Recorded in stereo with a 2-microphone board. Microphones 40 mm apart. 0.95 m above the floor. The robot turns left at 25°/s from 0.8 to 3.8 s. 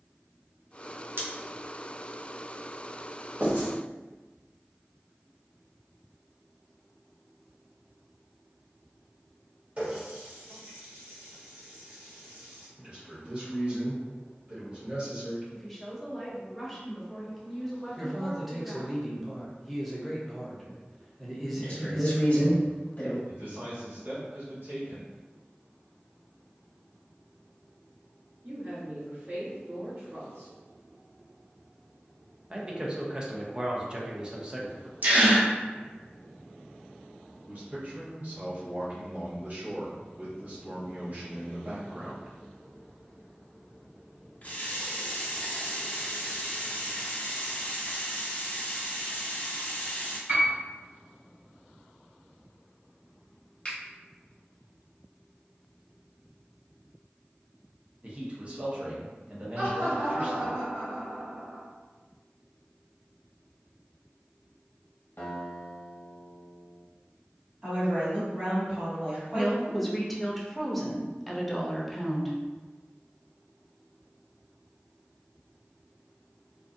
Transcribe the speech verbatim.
It is for this reason that it was necessary. If he shows a light, we'll rush him before he can use a weapon. Your father takes a leading part. He is a great lord, and is it is for this reason that it. A decisive step has been taken. You have neither faith nor trust. I've become so accustomed to quarrels jumping me so suddenly. He was picturing himself walking along the shore with the stormy ocean in the background. The heat was sweltering, and the men burned fiercely. However, I looked round upon life quite... Milk was retailed frozen at a dollar a pound.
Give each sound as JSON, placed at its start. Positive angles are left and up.
{"t": 1.2, "sound": "scissors", "side_deg": -70, "distance_m": 0.6}
{"t": 3.4, "sound": "writing", "side_deg": -65, "distance_m": 1.4}
{"t": 9.8, "sound": "a running tap", "side_deg": -35, "distance_m": 1.2}
{"t": 12.8, "sound": "a man speaking", "side_deg": -25, "distance_m": 1.2}
{"t": 15.5, "sound": "a woman speaking", "side_deg": 5, "distance_m": 0.7}
{"t": 18.0, "sound": "a man speaking", "side_deg": 0, "distance_m": 0.6}
{"t": 21.6, "sound": "a man speaking", "side_deg": 35, "distance_m": 1.1}
{"t": 23.3, "sound": "a man speaking", "side_deg": -55, "distance_m": 1.7}
{"t": 28.4, "sound": "a woman speaking", "side_deg": -60, "distance_m": 1.6}
{"t": 32.5, "sound": "a man speaking", "side_deg": -20, "distance_m": 0.5}
{"t": 35.0, "sound": "a gasp", "side_deg": -40, "distance_m": 0.6}
{"t": 37.5, "sound": "a man speaking", "side_deg": -40, "distance_m": 1.0}
{"t": 44.4, "sound": "a running tap", "side_deg": 40, "distance_m": 0.5}
{"t": 50.3, "sound": "a piano", "side_deg": -60, "distance_m": 1.4}
{"t": 53.6, "sound": "a finger snap", "side_deg": 30, "distance_m": 1.0}
{"t": 58.0, "sound": "a man speaking", "side_deg": -30, "distance_m": 0.9}
{"t": 59.5, "sound": "laughter", "side_deg": -45, "distance_m": 1.7}
{"t": 65.2, "sound": "a guitar", "side_deg": 55, "distance_m": 0.9}
{"t": 67.6, "sound": "a woman speaking", "side_deg": -40, "distance_m": 1.7}
{"t": 69.3, "sound": "a woman speaking", "side_deg": 5, "distance_m": 0.5}